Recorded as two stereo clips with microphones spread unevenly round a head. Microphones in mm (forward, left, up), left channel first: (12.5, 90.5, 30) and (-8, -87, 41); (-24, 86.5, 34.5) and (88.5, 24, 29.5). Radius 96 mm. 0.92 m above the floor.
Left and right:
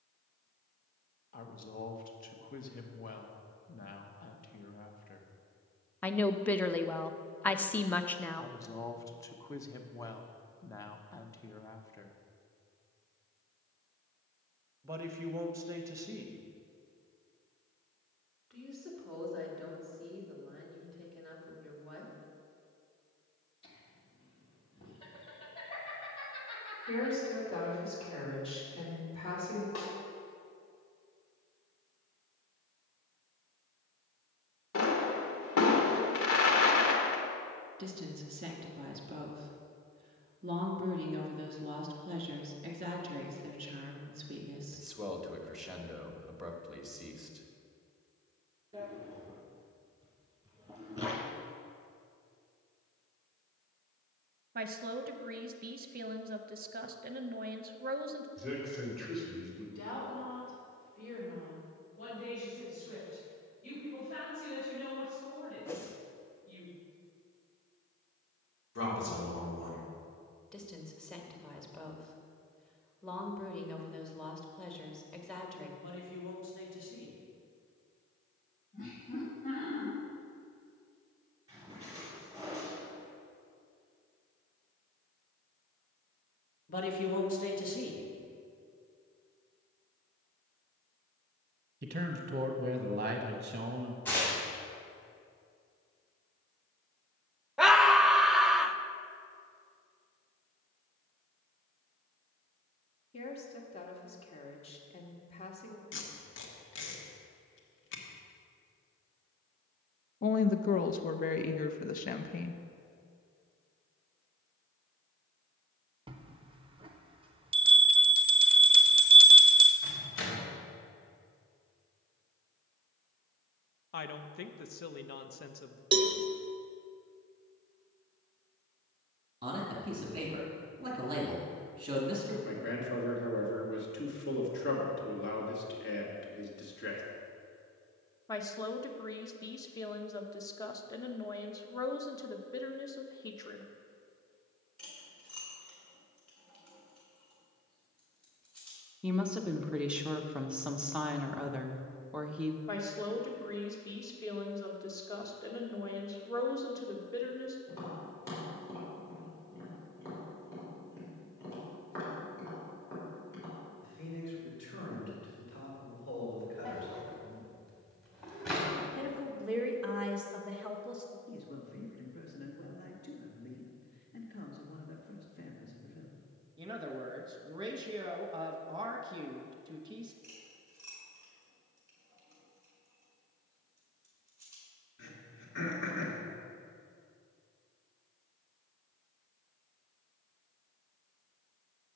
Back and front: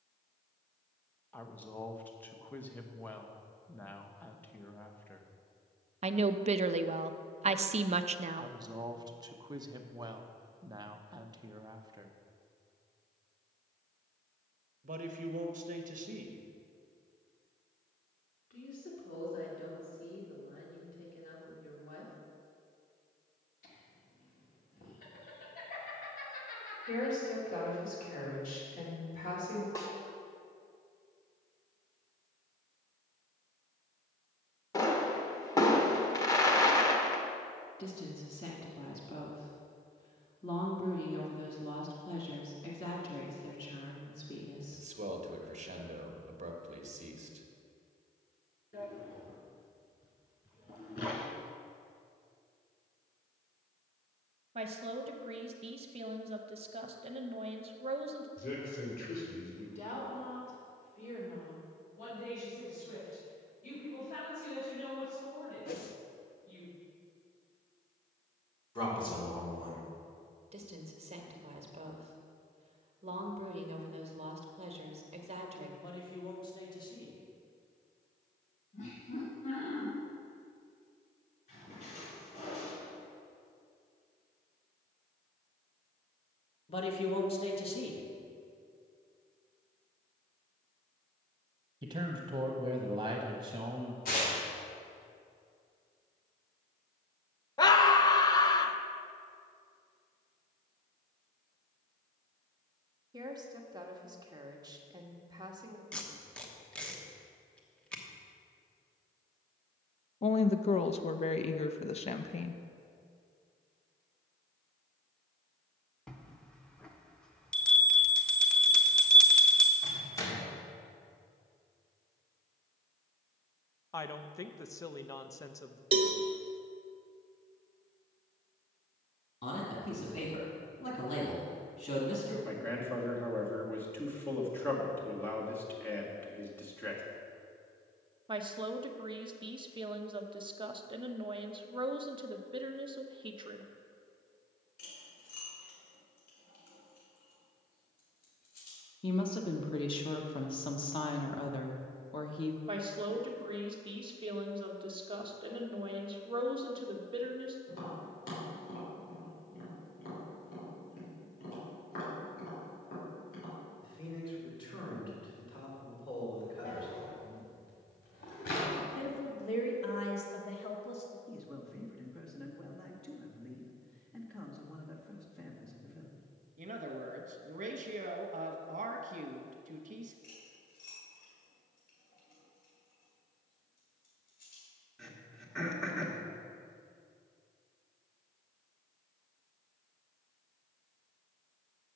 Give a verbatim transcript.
I resolved to quiz him well, now and hereafter. I know bitterly well, I see much I now. resolved to quiz him well, now and hereafter. But if you won't stay to see? Do you suppose I don't see the line you've taken up with your wife? Pierre stepped out of his carriage and, passing Distance sanctifies both. Long brooding over those lost pleasures exaggerates their charm and sweetness. It swelled to a crescendo, abruptly ceased. By slow degrees these feelings of disgust and annoyance rose into His eccentricities would Doubt not, fear not. One day she said to Swift, "You people fancy that you know what sport is. You Drop is a long one. Distance sanctifies both. Long brooding over those lost pleasures exaggerates. But if you won't stay to see? But if you won't stay to see? He turned toward where the light had shone. Pierre stepped out of his carriage and, passing Only the girls were very eager for the champagne. I don't think the silly nonsense of On it, a piece of paper, like a label, showed Mister My grandfather, however, was too full of trouble to allow this to add to his distress. By slow degrees these feelings of disgust and annoyance rose into the bitterness of hatred. He must have been pretty sure from some sign or other, or he By slow degrees these feelings of disgust and annoyance rose into the bitterness The phoenix returned to the top of the pole with the cutters. Pitiful, bleary eyes of the helpless. He is well favored in person and well liked too, I believe, and comes of one of the first families in the village. In other words, the ratio of r cubed to t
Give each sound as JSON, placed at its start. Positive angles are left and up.
{"t": 1.3, "sound": "a woman speaking", "azimuth_deg": 75, "distance_m": 1.1}
{"t": 6.0, "sound": "a woman speaking", "azimuth_deg": 5, "distance_m": 0.5}
{"t": 8.4, "sound": "a woman speaking", "azimuth_deg": 20, "distance_m": 0.8}
{"t": 14.8, "sound": "a man speaking", "azimuth_deg": -20, "distance_m": 0.9}
{"t": 18.5, "sound": "a woman speaking", "azimuth_deg": 170, "distance_m": 2.0}
{"t": 23.6, "sound": "laughter", "azimuth_deg": 145, "distance_m": 2.5}
{"t": 26.9, "sound": "a woman speaking", "azimuth_deg": 145, "distance_m": 3.0}
{"t": 29.8, "sound": "a snare drum", "azimuth_deg": 85, "distance_m": 1.9}
{"t": 34.7, "sound": "a pop", "azimuth_deg": 90, "distance_m": 1.2}
{"t": 37.8, "sound": "a woman speaking", "azimuth_deg": -150, "distance_m": 1.5}
{"t": 44.7, "sound": "a man speaking", "azimuth_deg": -5, "distance_m": 1.3}
{"t": 48.7, "sound": "a drawer", "azimuth_deg": -165, "distance_m": 3.0}
{"t": 54.5, "sound": "a woman speaking", "azimuth_deg": -65, "distance_m": 0.7}
{"t": 58.4, "sound": "a man speaking", "azimuth_deg": 170, "distance_m": 3.0}
{"t": 59.8, "sound": "a woman speaking", "azimuth_deg": 120, "distance_m": 3.5}
{"t": 62.0, "sound": "a woman speaking", "azimuth_deg": 135, "distance_m": 4.0}
{"t": 65.7, "sound": "a whoosh", "azimuth_deg": 160, "distance_m": 0.6}
{"t": 68.8, "sound": "a man speaking", "azimuth_deg": 100, "distance_m": 3.0}
{"t": 70.5, "sound": "a woman speaking", "azimuth_deg": 0, "distance_m": 1.5}
{"t": 75.8, "sound": "a man speaking", "azimuth_deg": 95, "distance_m": 1.6}
{"t": 78.7, "sound": "laughter", "azimuth_deg": 125, "distance_m": 2.5}
{"t": 81.5, "sound": "a splash", "azimuth_deg": -170, "distance_m": 3.5}
{"t": 86.7, "sound": "a man speaking", "azimuth_deg": 115, "distance_m": 1.6}
{"t": 91.8, "sound": "a man speaking", "azimuth_deg": -75, "distance_m": 0.8}
{"t": 94.0, "sound": "tearing paper", "azimuth_deg": 165, "distance_m": 2.5}
{"t": 97.6, "sound": "a scream", "azimuth_deg": 170, "distance_m": 0.5}
{"t": 103.1, "sound": "a woman speaking", "azimuth_deg": 30, "distance_m": 1.3}
{"t": 105.9, "sound": "tape being pulled", "azimuth_deg": 70, "distance_m": 1.3}
{"t": 110.2, "sound": "a woman speaking", "azimuth_deg": 120, "distance_m": 0.6}
{"t": 116.1, "sound": "a bell", "azimuth_deg": -130, "distance_m": 0.7}
{"t": 119.8, "sound": "a microwave", "azimuth_deg": 85, "distance_m": 2.0}
{"t": 123.9, "sound": "a woman speaking", "azimuth_deg": 85, "distance_m": 0.6}
{"t": 125.9, "sound": "a cowbell", "azimuth_deg": -55, "distance_m": 0.7}
{"t": 129.4, "sound": "a man speaking", "azimuth_deg": -160, "distance_m": 2.0}
{"t": 132.4, "sound": "a man speaking", "azimuth_deg": 75, "distance_m": 2.0}
{"t": 138.3, "sound": "a woman speaking", "azimuth_deg": 15, "distance_m": 0.8}
{"t": 144.8, "sound": "cutlery clinking", "azimuth_deg": 170, "distance_m": 2.5}
{"t": 149.0, "sound": "a woman speaking", "azimuth_deg": 175, "distance_m": 0.9}
{"t": 152.7, "sound": "a woman speaking", "azimuth_deg": 15, "distance_m": 1.3}
{"t": 157.7, "sound": "tapping", "azimuth_deg": 160, "distance_m": 3.5}
{"t": 163.8, "sound": "a man speaking", "azimuth_deg": 100, "distance_m": 3.5}
{"t": 166.7, "sound": "a drawer", "azimuth_deg": 175, "distance_m": 2.5}
{"t": 168.8, "sound": "a woman speaking", "azimuth_deg": 175, "distance_m": 1.1}
{"t": 171.3, "sound": "a man speaking", "azimuth_deg": 65, "distance_m": 1.8}
{"t": 176.6, "sound": "a man speaking", "azimuth_deg": -30, "distance_m": 1.1}
{"t": 180.2, "sound": "cutlery clinking", "azimuth_deg": -170, "distance_m": 2.0}
{"t": 185.0, "sound": "throat clearing", "azimuth_deg": 65, "distance_m": 1.7}